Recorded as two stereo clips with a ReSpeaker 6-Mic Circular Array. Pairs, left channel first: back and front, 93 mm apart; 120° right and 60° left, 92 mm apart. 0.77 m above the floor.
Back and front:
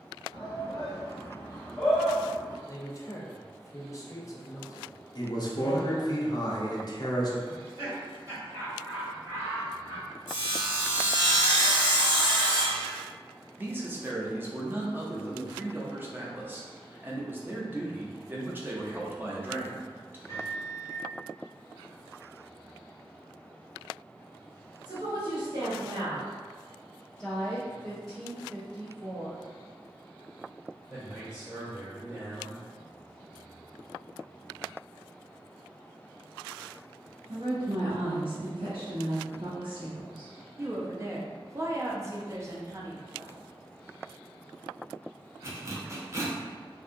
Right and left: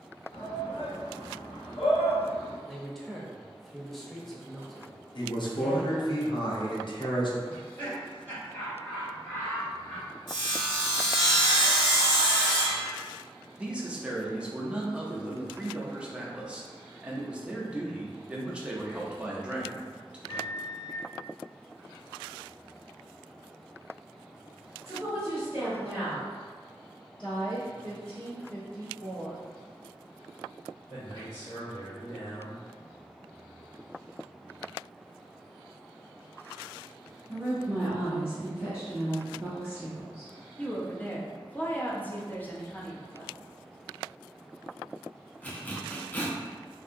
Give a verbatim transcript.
They returned through the streets of Milton. It was four hundred feet high and terraced. These hysterides were none other than the three daughters of Atlas, and it was their duty, in which they were helped by a dragon. Suppose you stand now. Died fifteen fifty-four. The nights are very down. I rubbed my eyes and fetched another combustibles. You over there. Fly out and see if there's any honey.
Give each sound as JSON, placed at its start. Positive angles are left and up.
{"t": 0.3, "sound": "a shout", "azimuth_deg": -145, "distance_m": 1.3}
{"t": 2.7, "sound": "a man speaking", "azimuth_deg": 155, "distance_m": 0.5}
{"t": 5.2, "sound": "a man speaking", "azimuth_deg": -145, "distance_m": 0.7}
{"t": 7.5, "sound": "laughter", "azimuth_deg": -55, "distance_m": 1.8}
{"t": 10.3, "sound": "sawing", "azimuth_deg": -30, "distance_m": 1.9}
{"t": 13.6, "sound": "a man speaking", "azimuth_deg": 0, "distance_m": 0.6}
{"t": 20.3, "sound": "a microwave", "azimuth_deg": -125, "distance_m": 1.3}
{"t": 24.9, "sound": "a woman speaking", "azimuth_deg": -25, "distance_m": 1.3}
{"t": 27.2, "sound": "a woman speaking", "azimuth_deg": -95, "distance_m": 2.0}
{"t": 30.9, "sound": "a man speaking", "azimuth_deg": -80, "distance_m": 0.9}
{"t": 37.3, "sound": "a woman speaking", "azimuth_deg": -25, "distance_m": 1.7}
{"t": 40.6, "sound": "a woman speaking", "azimuth_deg": -50, "distance_m": 0.6}
{"t": 45.4, "sound": "a zipper", "azimuth_deg": -50, "distance_m": 0.6}